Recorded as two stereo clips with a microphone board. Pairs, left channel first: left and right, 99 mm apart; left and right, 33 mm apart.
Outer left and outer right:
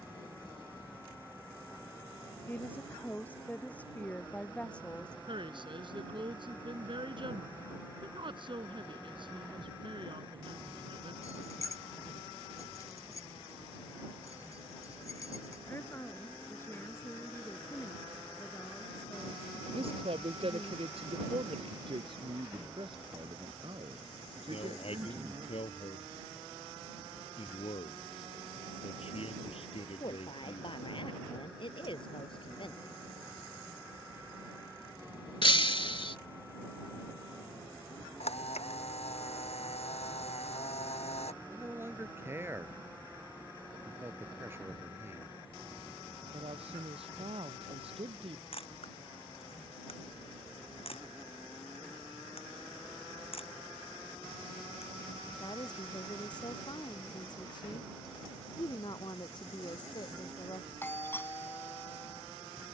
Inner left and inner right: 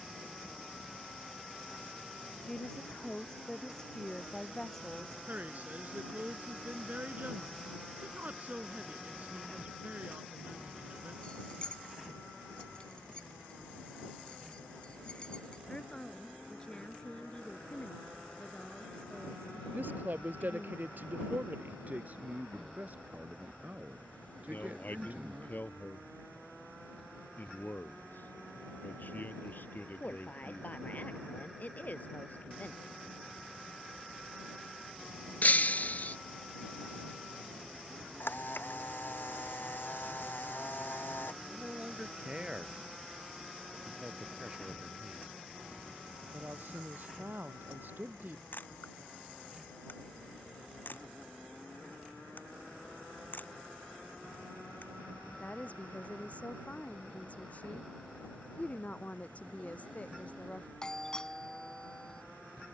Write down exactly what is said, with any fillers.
It is a coast that is feared by vessels. Harry says the coast has been very generous, but not so heavy as to make very often use of it. Our phone, which we answered either criminals, adults, or... This club is dedicated to deformity. Takes me the best part of an hour. No, I didn't tell her his words, but she understood it very clearly. By my accent, it is most convincing. I no longer care. He felt the pressure of her hand. But Alcinous frowned and stood deep. That is because it is so fine, answered she. You do not want it to be as thick as the rest.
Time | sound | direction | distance
2.5 | a woman speaking | 20° left (ahead or behind) | ?
5.3 | a woman speaking | 50° right (ahead or behind) | ?
11.2 | keys jangling | 30° left (ahead or behind) | ?
15.7 | a woman speaking | 25° left (ahead or behind) | ?
19.7 | a woman speaking | 65° right (ahead or behind) | ?
21.7 | a man speaking | 55° right (ahead or behind) | ?
24.5 | a man speaking | 65° left (ahead or behind) | ?
30.0 | a woman speaking | 55° left (ahead or behind) | ?
35.4 | breaking glass | 55° left (ahead or behind) | ?
38.2 | a camera shutter | 80° left | ?
41.5 | a man speaking | 25° right (ahead or behind) | ?
46.3 | a woman speaking | 65° right (ahead or behind) | ?
48.5 | a camera shutter | 65° left (ahead or behind) | ?
55.4 | a woman speaking | 45° left (ahead or behind) | ?
60.8 | a doorbell | 20° left (ahead or behind) | ?